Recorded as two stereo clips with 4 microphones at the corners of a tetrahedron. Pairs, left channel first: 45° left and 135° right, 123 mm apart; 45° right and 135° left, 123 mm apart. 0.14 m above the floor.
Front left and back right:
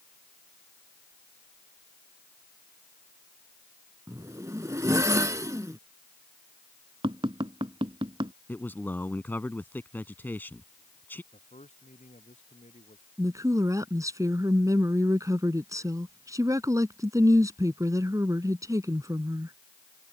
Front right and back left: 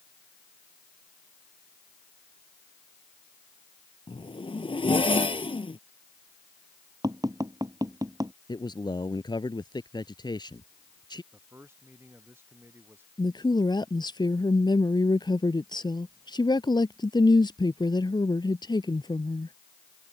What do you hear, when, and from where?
4.1 s a zipper: 75° right
7.0 s tapping: 170° right
8.5 s a man speaking: 20° right
11.3 s a man speaking: 65° left
13.2 s a woman speaking: 80° right